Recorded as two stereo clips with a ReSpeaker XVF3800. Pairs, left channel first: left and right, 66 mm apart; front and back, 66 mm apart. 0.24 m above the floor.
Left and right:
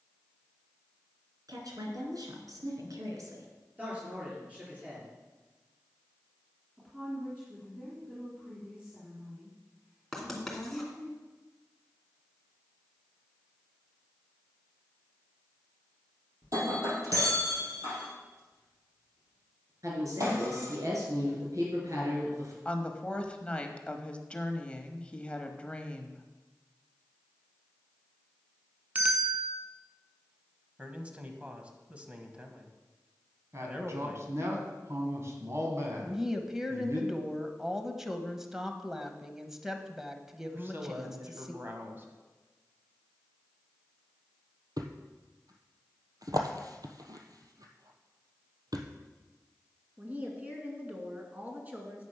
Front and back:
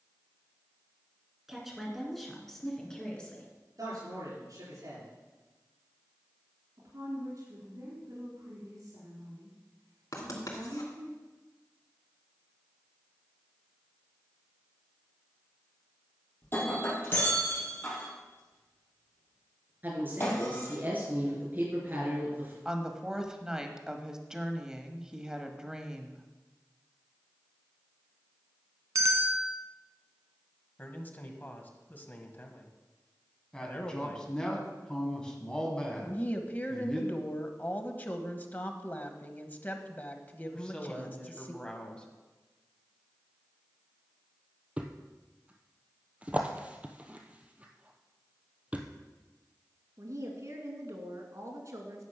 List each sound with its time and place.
1.5 s a woman speaking: 95° right, 3 m; by 3.5 s 70° right, 3 m
3.8 s a man speaking: 160° right, 5.5 m
6.8 s a woman speaking: 165° right, 3 m
10.1 s writing: 5° left, 2.5 m
16.4 s breaking glass: 55° right, 4 m
19.8 s a woman speaking: 120° right, 3.5 m
22.6 s a woman speaking: 120° left, 1.0 m
28.9 s a bell: 155° right, 1.1 m
30.8 s a man speaking: 35° right, 1.4 m
33.5 s a man speaking: 75° right, 2 m
36.0 s a woman speaking: 15° right, 1.0 m
40.5 s a woman speaking: 65° right, 1.6 m
44.8 s a thud: 110° right, 1.2 m
50.0 s a woman speaking: 155° right, 2 m